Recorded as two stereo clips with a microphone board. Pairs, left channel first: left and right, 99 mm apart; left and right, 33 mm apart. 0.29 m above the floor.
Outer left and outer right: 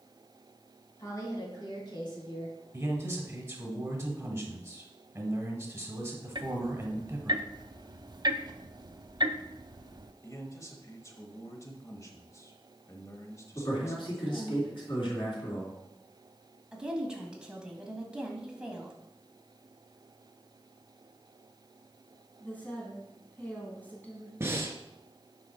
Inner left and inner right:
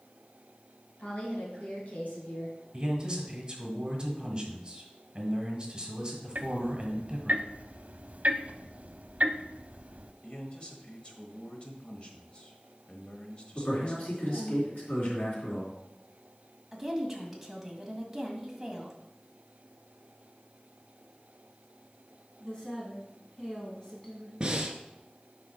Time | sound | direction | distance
1.0 | a woman speaking | 35° left (ahead or behind) | 2.5 m
2.7 | a man speaking | 25° right (ahead or behind) | 1.4 m
6.3 | ticking | 50° right (ahead or behind) | 0.5 m
10.2 | a man speaking | 30° left (ahead or behind) | 1.2 m
13.6 | a man speaking | 60° left (ahead or behind) | 3 m
16.7 | a woman speaking | 10° right (ahead or behind) | 1.5 m
22.4 | a woman speaking | 20° left (ahead or behind) | 3 m
24.4 | breathing | 25° right (ahead or behind) | 0.9 m